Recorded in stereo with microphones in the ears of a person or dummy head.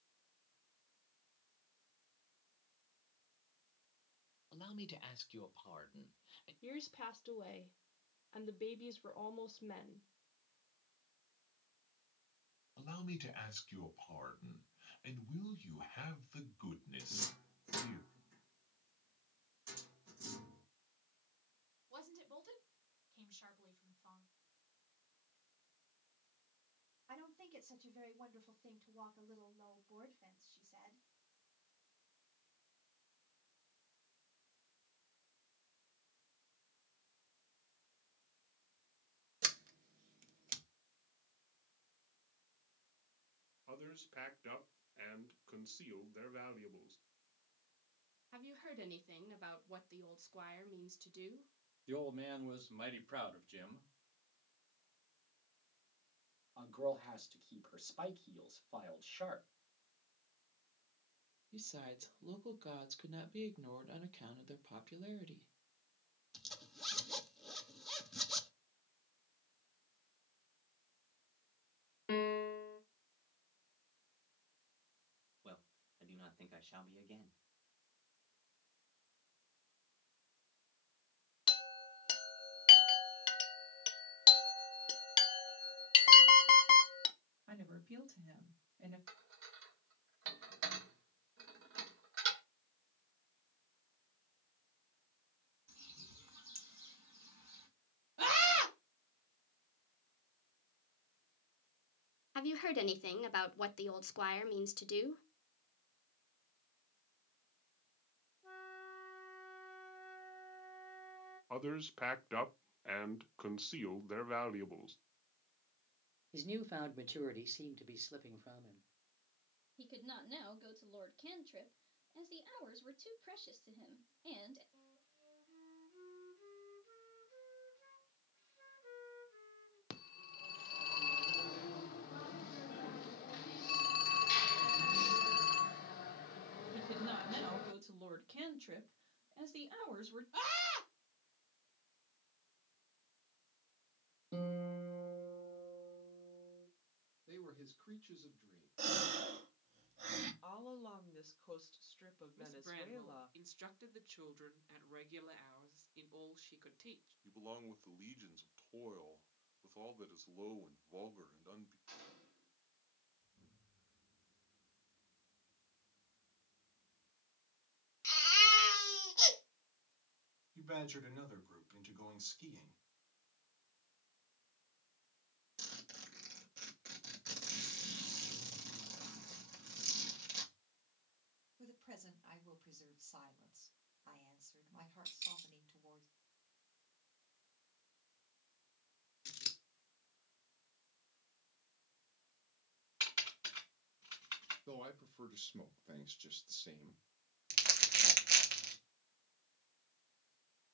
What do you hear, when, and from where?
4.5 s a man speaking: 30° left (ahead or behind), 0.7 m
6.6 s a woman speaking: 30° left (ahead or behind), 0.6 m
12.8 s a man speaking: 50° left (ahead or behind), 1.5 m
17.0 s a cupboard door: 50° right (ahead or behind), 2.0 m
21.9 s a woman speaking: 60° right (ahead or behind), 2.5 m
27.1 s a woman speaking: 40° right (ahead or behind), 2 m
39.4 s a sliding door: 35° right (ahead or behind), 0.6 m
43.7 s a man speaking: 55° right (ahead or behind), 1.2 m
48.3 s a woman speaking: 55° right (ahead or behind), 1.3 m
51.9 s a man speaking: 65° right (ahead or behind), 1.4 m
56.6 s a man speaking: 35° right (ahead or behind), 2.0 m
61.5 s a woman speaking: 30° right (ahead or behind), 0.8 m
66.3 s a zipper: 5° left (ahead or behind), 0.6 m
72.1 s a piano: 50° left (ahead or behind), 0.9 m
75.4 s a man speaking: 40° right (ahead or behind), 1.7 m
81.5 s a chime: 30° left (ahead or behind), 0.7 m
86.1 s an alarm clock: 55° left (ahead or behind), 1.4 m
87.5 s a woman speaking: 50° right (ahead or behind), 2 m
89.1 s dishes clattering: 70° right (ahead or behind), 1.1 m
95.7 s a bird: 35° right (ahead or behind), 2.5 m
98.2 s a scream: 70° right (ahead or behind), 1.6 m
102.3 s a woman speaking: 70° left (ahead or behind), 0.7 m
108.4 s a flute: centre (ahead or behind), 1.4 m
111.5 s a man speaking: 5° right (ahead or behind), 0.6 m
116.3 s a man speaking: 15° right (ahead or behind), 0.9 m
119.8 s a woman speaking: 20° right (ahead or behind), 0.8 m
124.7 s a flute: 30° right (ahead or behind), 3 m
129.9 s a phone ringing: 55° left (ahead or behind), 0.5 m
136.7 s a woman speaking: 35° right (ahead or behind), 1.0 m
140.3 s a scream: 80° right, 2 m
144.3 s a guitar: 20° right (ahead or behind), 1.4 m
147.3 s a man speaking: 40° right (ahead or behind), 1.6 m
148.8 s a gasp: 40° right (ahead or behind), 0.8 m
150.4 s a woman speaking: 5° left (ahead or behind), 1.1 m
152.4 s a woman speaking: 65° right (ahead or behind), 1.0 m
157.2 s a man speaking: 10° right (ahead or behind), 0.6 m
161.9 s a gunshot: 60° right (ahead or behind), 2.5 m
163.2 s an explosion: 75° right (ahead or behind), 2.5 m
168.0 s a baby crying: 15° left (ahead or behind), 1.2 m
170.6 s a man speaking: 75° right (ahead or behind), 2.5 m
175.6 s a zipper: 60° right (ahead or behind), 1.9 m
181.6 s a woman speaking: 40° right (ahead or behind), 2 m
185.1 s keys jangling: 20° right (ahead or behind), 0.6 m
189.2 s scissors: 50° left (ahead or behind), 0.7 m
193.0 s typing on a keyboard: 20° right (ahead or behind), 3 m
194.7 s a man speaking: 20° right (ahead or behind), 0.6 m
197.5 s crumpling: 45° right (ahead or behind), 0.8 m